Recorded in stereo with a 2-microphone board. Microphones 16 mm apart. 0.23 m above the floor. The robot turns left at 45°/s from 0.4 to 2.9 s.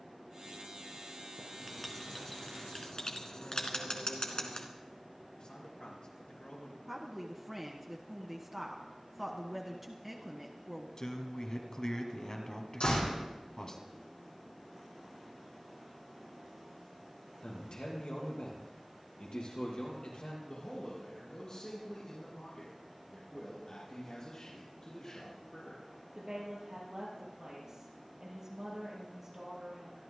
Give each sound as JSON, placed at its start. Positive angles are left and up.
{"t": 1.4, "sound": "writing", "side_deg": -10, "distance_m": 1.6}
{"t": 5.3, "sound": "a man speaking", "side_deg": 65, "distance_m": 4.0}
{"t": 6.9, "sound": "a woman speaking", "side_deg": -10, "distance_m": 1.6}
{"t": 11.0, "sound": "a man speaking", "side_deg": 40, "distance_m": 2.0}
{"t": 12.8, "sound": "a door slam", "side_deg": 80, "distance_m": 5.5}
{"t": 17.4, "sound": "a man speaking", "side_deg": 75, "distance_m": 5.5}
{"t": 20.4, "sound": "a man speaking", "side_deg": 45, "distance_m": 5.5}
{"t": 26.1, "sound": "a woman speaking", "side_deg": -30, "distance_m": 6.0}